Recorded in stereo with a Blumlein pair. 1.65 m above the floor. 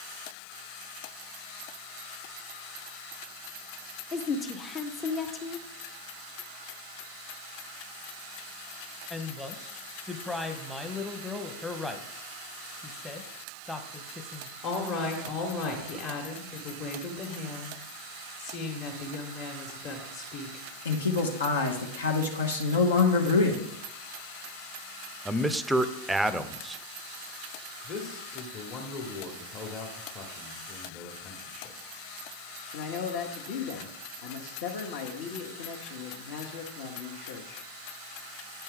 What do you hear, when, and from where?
4.1 s a woman speaking: 20° left, 0.7 m
9.1 s a woman speaking: 5° left, 0.9 m
14.6 s a woman speaking: 35° left, 1.3 m
20.9 s a man speaking: 65° left, 0.9 m
25.2 s a man speaking: 5° right, 0.5 m
27.8 s a man speaking: 35° left, 1.3 m
32.7 s a man speaking: 50° left, 1.0 m